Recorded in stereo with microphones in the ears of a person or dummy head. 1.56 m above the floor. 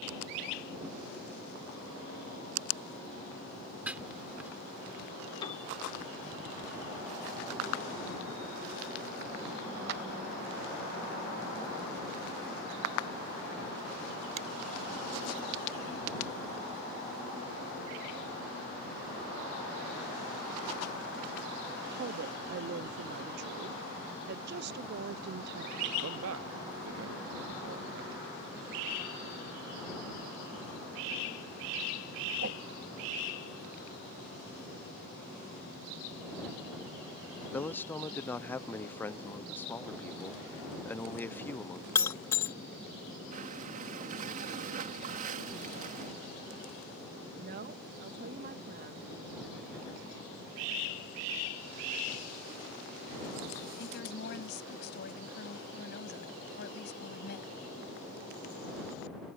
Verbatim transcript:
I learned from my trade, had just arrived in town. Come back. Belostoma did not have many friends among the smaller people, and only a few among them.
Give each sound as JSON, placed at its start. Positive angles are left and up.
{"t": 3.9, "sound": "writing", "side_deg": -5}
{"t": 5.4, "sound": "a piano", "side_deg": 25}
{"t": 9.9, "sound": "a clap", "side_deg": -65}
{"t": 14.4, "sound": "a finger snap", "side_deg": -45}
{"t": 21.9, "sound": "a woman speaking", "side_deg": -50}
{"t": 26.0, "sound": "a man speaking", "side_deg": -70}
{"t": 32.4, "sound": "a whoosh", "side_deg": -60}
{"t": 37.5, "sound": "a man speaking", "side_deg": 15}
{"t": 42.0, "sound": "breaking glass", "side_deg": 15}
{"t": 43.3, "sound": "breathing", "side_deg": -45}
{"t": 47.4, "sound": "a woman speaking", "side_deg": -60}
{"t": 53.8, "sound": "a woman speaking", "side_deg": 60}